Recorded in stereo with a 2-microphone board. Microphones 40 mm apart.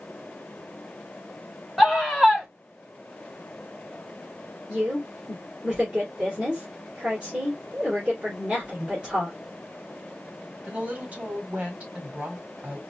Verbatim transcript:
You, with a good business? Cried she. You were good for nothing but talk. And the little toad went and brought out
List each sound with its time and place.
1.8 s a scream: centre (ahead or behind), 2.0 m
4.7 s a woman speaking: 25° right (ahead or behind), 2 m
10.7 s a woman speaking: 35° right (ahead or behind), 1.9 m